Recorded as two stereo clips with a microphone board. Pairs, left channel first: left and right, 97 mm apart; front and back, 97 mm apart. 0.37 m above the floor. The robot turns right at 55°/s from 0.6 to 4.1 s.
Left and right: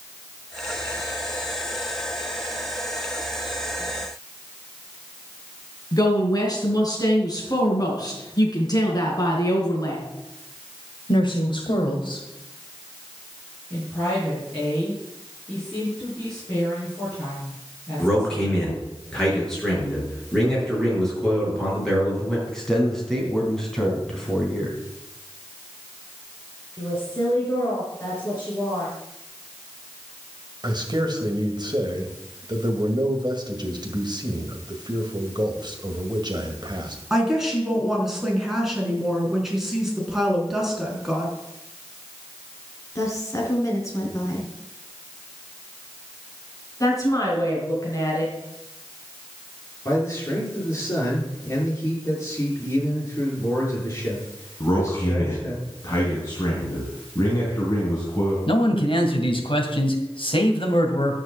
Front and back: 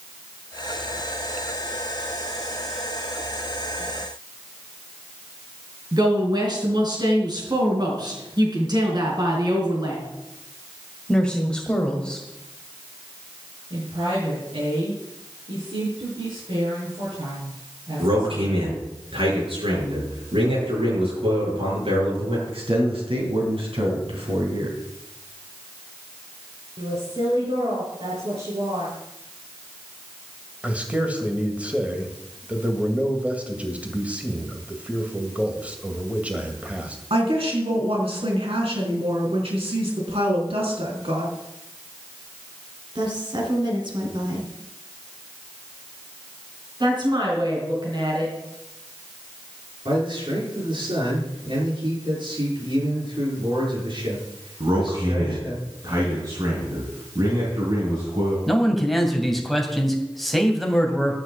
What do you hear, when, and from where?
5.9 s a woman speaking: 140° left, 4 m
11.1 s a woman speaking: 80° left, 1.8 m
13.7 s a woman speaking: 170° left, 7 m
18.0 s a man speaking: 175° left, 7.5 m
22.5 s a man speaking: 175° left, 3 m
26.8 s a woman speaking: 155° left, 4.5 m
30.6 s a man speaking: 105° right, 2 m
37.1 s a woman speaking: 175° right, 4 m
43.0 s a woman speaking: 145° left, 3.5 m
46.8 s a woman speaking: 145° left, 3.5 m
49.9 s a man speaking: 150° left, 6.5 m
54.6 s a man speaking: 145° left, 4 m
58.5 s a man speaking: 90° left, 2.5 m